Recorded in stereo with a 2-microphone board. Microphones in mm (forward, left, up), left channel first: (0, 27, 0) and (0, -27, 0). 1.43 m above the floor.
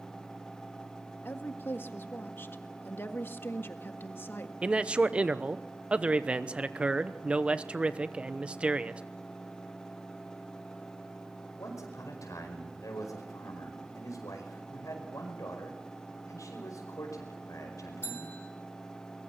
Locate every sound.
1.2 s a woman speaking: 40° left (ahead or behind), 1.6 m
4.6 s a man speaking: 20° right (ahead or behind), 1.0 m
11.6 s a man speaking: 85° left, 5 m
18.0 s a bell: 50° left (ahead or behind), 3.5 m